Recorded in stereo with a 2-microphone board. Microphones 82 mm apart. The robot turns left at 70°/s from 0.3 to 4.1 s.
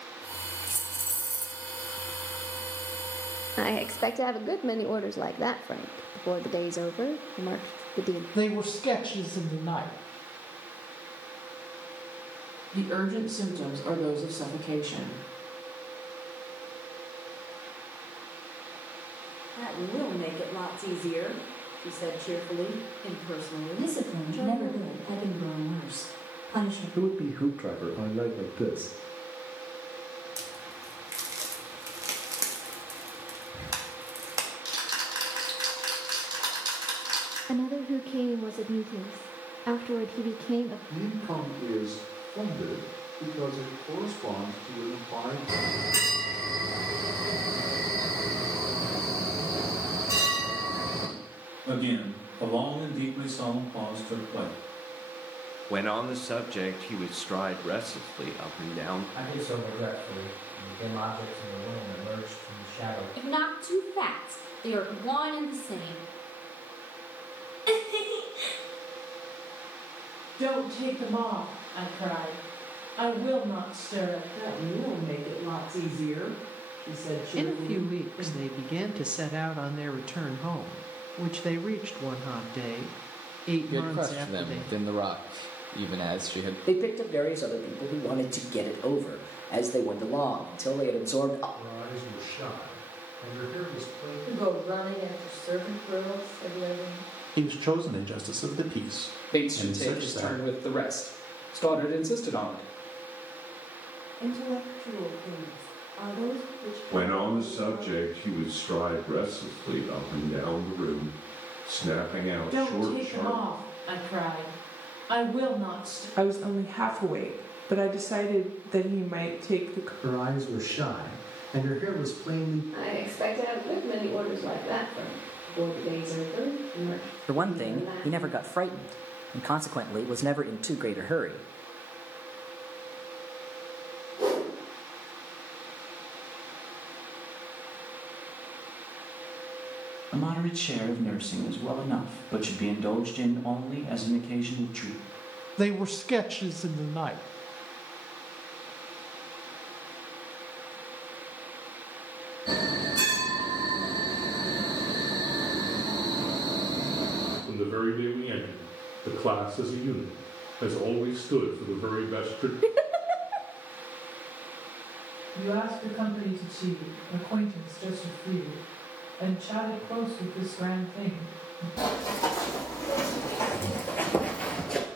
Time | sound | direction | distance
0.7 | keys jangling | 100° right | 0.6 m
3.6 | a woman speaking | 170° left | 0.5 m
8.3 | a man speaking | 75° left (ahead or behind) | 1.3 m
12.7 | a woman speaking | 60° right (ahead or behind) | 2.5 m
19.6 | a woman speaking | 25° left (ahead or behind) | 3 m
23.8 | a woman speaking | 90° right | 6.5 m
27.0 | a man speaking | 25° right (ahead or behind) | 1.4 m
30.4 | a crack | 45° right (ahead or behind) | 1.5 m
33.5 | ticking | 65° right (ahead or behind) | 3.5 m
37.5 | a woman speaking | 15° right (ahead or behind) | 0.5 m
40.9 | a man speaking | 70° right (ahead or behind) | 3.5 m
45.5 | a bell | 40° right (ahead or behind) | 3 m
51.7 | a man speaking | 70° right (ahead or behind) | 3.5 m
55.7 | a man speaking | 5° right (ahead or behind) | 1.0 m
59.1 | a man speaking | 85° right | 6 m
63.2 | a woman speaking | 70° left (ahead or behind) | 1.7 m
67.7 | a giggle | 60° right (ahead or behind) | 3 m
70.4 | a woman speaking | 65° right (ahead or behind) | 3 m
74.3 | a woman speaking | 45° right (ahead or behind) | 2.5 m
77.4 | a woman speaking | 10° right (ahead or behind) | 0.9 m
83.7 | a man speaking | 65° right (ahead or behind) | 0.9 m
86.7 | a man speaking | 35° left (ahead or behind) | 1.4 m
91.6 | a man speaking | 85° right | 6 m
94.3 | a woman speaking | 75° right (ahead or behind) | 5 m
97.4 | a man speaking | 70° right (ahead or behind) | 1.4 m
99.3 | a man speaking | 50° left (ahead or behind) | 2 m
104.2 | a woman speaking | 55° right (ahead or behind) | 4 m
106.9 | a man speaking | 65° right (ahead or behind) | 6.5 m
112.5 | a woman speaking | 70° right (ahead or behind) | 3 m
116.2 | a woman speaking | 35° right (ahead or behind) | 1.3 m
120.0 | a man speaking | 50° right (ahead or behind) | 3.5 m
122.7 | a woman speaking | 80° right | 3.5 m
127.3 | a man speaking | 30° right (ahead or behind) | 0.7 m
134.2 | a whoosh | 80° right | 6.5 m
140.1 | a man speaking | 10° left (ahead or behind) | 1.7 m
145.6 | a man speaking | centre (ahead or behind) | 0.6 m
152.5 | a bell | 70° right (ahead or behind) | 6.5 m
157.5 | a man speaking | 75° right (ahead or behind) | 1.8 m
162.6 | a giggle | 20° right (ahead or behind) | 0.6 m
165.3 | a woman speaking | 85° right | 6 m
171.8 | running footsteps | 50° left (ahead or behind) | 3 m